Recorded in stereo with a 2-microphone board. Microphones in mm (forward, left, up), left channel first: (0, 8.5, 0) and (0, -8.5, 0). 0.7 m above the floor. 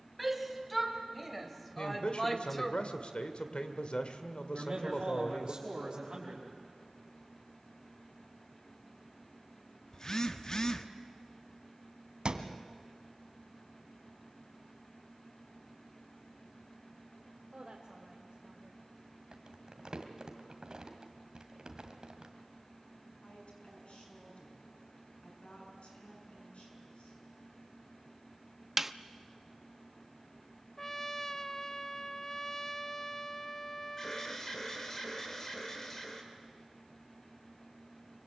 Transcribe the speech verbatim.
Misdemeanors. The I'd ambitious like and to... aggressive states obtain possession of the Your central men are authority. Following. Score is at one hundred. Oh, that's all right. It's not good. Height at shoulder. About ten inches.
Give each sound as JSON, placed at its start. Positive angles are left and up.
{"t": 0.2, "sound": "a shout", "side_deg": 0, "distance_m": 4.5}
{"t": 1.8, "sound": "a man speaking", "side_deg": 75, "distance_m": 2.0}
{"t": 4.5, "sound": "a man speaking", "side_deg": -60, "distance_m": 5.0}
{"t": 9.9, "sound": "a phone buzzing", "side_deg": 40, "distance_m": 1.0}
{"t": 12.2, "sound": "a thud", "side_deg": -65, "distance_m": 1.4}
{"t": 17.5, "sound": "a woman speaking", "side_deg": -45, "distance_m": 2.0}
{"t": 19.3, "sound": "crumpling", "side_deg": -50, "distance_m": 2.0}
{"t": 23.2, "sound": "a woman speaking", "side_deg": 80, "distance_m": 7.0}
{"t": 28.8, "sound": "a snare drum", "side_deg": -10, "distance_m": 0.6}
{"t": 30.8, "sound": "a trumpet", "side_deg": 20, "distance_m": 0.8}
{"t": 34.0, "sound": "an alarm", "side_deg": 25, "distance_m": 3.0}